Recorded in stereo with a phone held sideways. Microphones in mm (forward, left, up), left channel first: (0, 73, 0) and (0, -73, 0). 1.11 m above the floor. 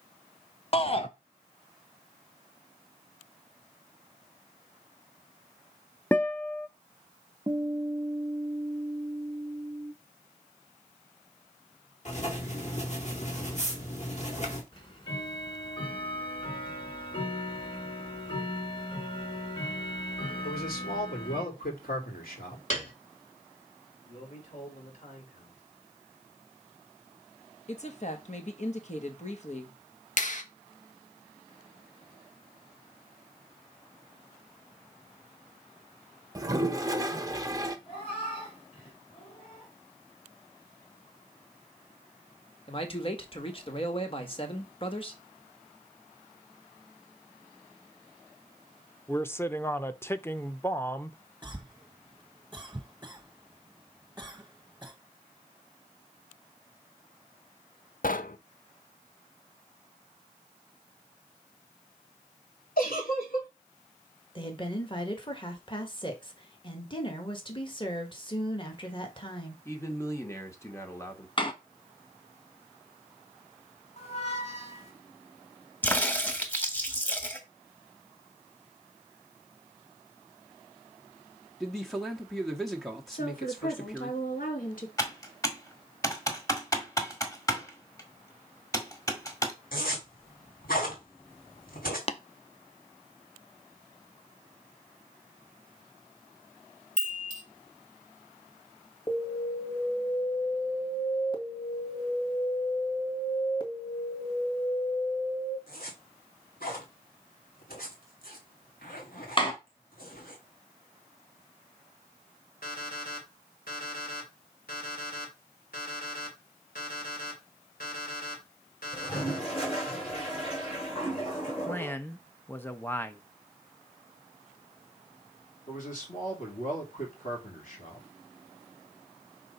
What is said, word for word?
Oh! It was a small but well-equipped carpenter shop. You'll be told when the time comes. Its effect may be indicated briefly. Am I too late to reach the railway by seven, brothers? We're sitting on a ticking bomb. They had been invited for half past six, and dinner was to be served soon after that time. Even millionaires do not allow them. Did the philanthropy of the Visigoths so make its first appearance? So for the present, I will allow him to... was a why. It was a small but well-equipped carpenter shop.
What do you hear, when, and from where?
0.7 s a shout: 40° left (ahead or behind), 0.6 m
6.1 s a guitar: 10° left (ahead or behind), 0.5 m
7.5 s a guitar: 25° right (ahead or behind), 0.7 m
12.1 s writing: 50° left (ahead or behind), 2 m
14.7 s ticking: 35° left (ahead or behind), 2.5 m
20.4 s a man speaking: 80° left, 3 m
22.7 s a piano: 50° left (ahead or behind), 2 m
24.1 s a man speaking: 55° left (ahead or behind), 4.5 m
27.7 s a woman speaking: 50° left (ahead or behind), 1.5 m
30.2 s a clap: 55° left (ahead or behind), 1.0 m
36.4 s a toilet flushing: 25° right (ahead or behind), 0.7 m
37.9 s a cat meowing: 45° left (ahead or behind), 3 m
42.7 s a man speaking: 35° left (ahead or behind), 1.6 m
49.1 s a man speaking: 15° left (ahead or behind), 0.7 m
51.4 s a cough: 10° right (ahead or behind), 0.8 m
58.0 s knocking: 65° left (ahead or behind), 0.6 m
62.8 s a giggle: 75° left (ahead or behind), 3 m
64.3 s a woman speaking: 35° left (ahead or behind), 1.5 m
69.7 s a man speaking: 20° left (ahead or behind), 1.2 m
71.4 s a door slam: 35° left (ahead or behind), 0.9 m
74.0 s a squeak: 45° left (ahead or behind), 1.9 m
75.8 s a crack: 10° left (ahead or behind), 1.3 m
81.6 s a man speaking: centre (ahead or behind), 0.9 m
83.1 s a woman speaking: 65° left (ahead or behind), 2.5 m
85.0 s typing on a keyboard: 25° left (ahead or behind), 1.6 m
89.7 s a zipper: 75° left (ahead or behind), 3 m
92.1 s tapping: 45° left (ahead or behind), 0.5 m
97.0 s a chime: 65° left (ahead or behind), 4 m
99.1 s an alarm: 30° left (ahead or behind), 2 m
105.7 s a zipper: 80° left, 2.5 m
109.4 s a door slam: 35° left (ahead or behind), 2.0 m
112.6 s an alarm clock: 80° left, 2.5 m
118.9 s a toilet flushing: 45° left (ahead or behind), 4 m
121.5 s a man speaking: 15° left (ahead or behind), 0.6 m
125.7 s a man speaking: 60° left (ahead or behind), 3.5 m